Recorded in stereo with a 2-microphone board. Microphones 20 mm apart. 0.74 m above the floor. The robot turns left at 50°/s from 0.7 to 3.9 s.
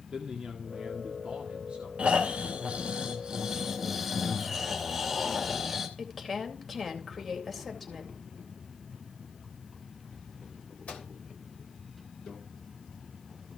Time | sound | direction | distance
0.1 | a man speaking | 45° right | 1.9 m
2.0 | snoring | 75° right | 2.5 m
6.0 | a woman speaking | 5° left (ahead or behind) | 3.5 m
10.9 | a microwave | 65° left (ahead or behind) | 3 m
12.3 | a microwave | 55° left (ahead or behind) | 7 m